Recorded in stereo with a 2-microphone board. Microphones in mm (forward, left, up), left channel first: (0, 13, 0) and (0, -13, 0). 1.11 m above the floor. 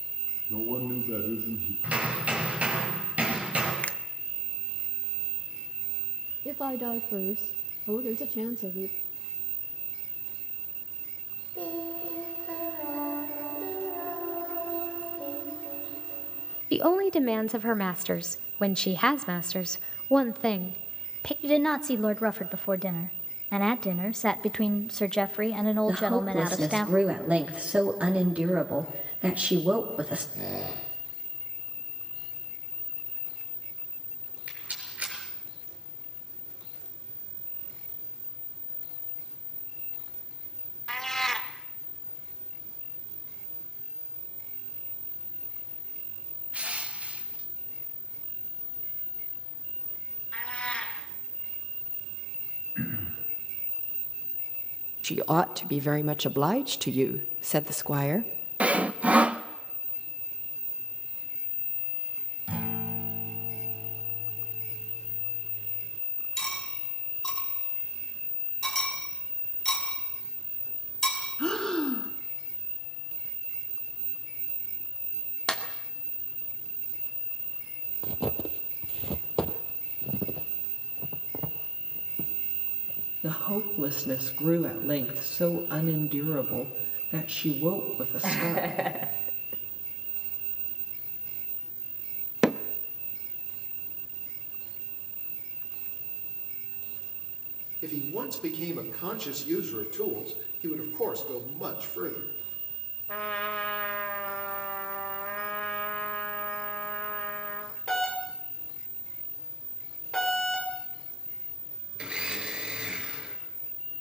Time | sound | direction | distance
0.5 | a man speaking | 45° right (ahead or behind) | 3 m
1.8 | hammering | 60° right (ahead or behind) | 5 m
3.8 | a finger snap | 75° left (ahead or behind) | 0.8 m
6.5 | a woman speaking | 30° right (ahead or behind) | 0.9 m
11.6 | singing | 65° left (ahead or behind) | 4 m
16.7 | a woman speaking | 30° left (ahead or behind) | 0.6 m
21.4 | a woman speaking | 30° left (ahead or behind) | 0.8 m
25.9 | a woman speaking | 75° right (ahead or behind) | 2.5 m
30.3 | a squeak | 10° right (ahead or behind) | 9 m
34.5 | a rattle | 60° right (ahead or behind) | 7.5 m
40.9 | a cat meowing | 20° left (ahead or behind) | 1.3 m
46.5 | crushing | 65° right (ahead or behind) | 1.4 m
50.3 | a cat meowing | 45° left (ahead or behind) | 3.5 m
52.8 | throat clearing | 75° left (ahead or behind) | 5.5 m
55.0 | a woman speaking | centre (ahead or behind) | 0.6 m
58.6 | sawing | 60° right (ahead or behind) | 0.7 m
62.5 | a guitar | 50° right (ahead or behind) | 1.9 m
66.4 | cutlery clinking | 25° left (ahead or behind) | 5.5 m
71.4 | breathing | 20° left (ahead or behind) | 1.6 m
75.5 | a clap | 30° left (ahead or behind) | 1.9 m
78.0 | footsteps | 10° right (ahead or behind) | 1.2 m
83.2 | a woman speaking | 65° right (ahead or behind) | 2 m
88.2 | laughter | 20° right (ahead or behind) | 2 m
92.4 | hammering | 15° right (ahead or behind) | 0.6 m
97.8 | a man speaking | 15° left (ahead or behind) | 4.5 m
103.1 | a trumpet | 40° left (ahead or behind) | 1.5 m
107.9 | a doorbell | 15° left (ahead or behind) | 6.5 m
112.0 | a blender | 45° right (ahead or behind) | 3 m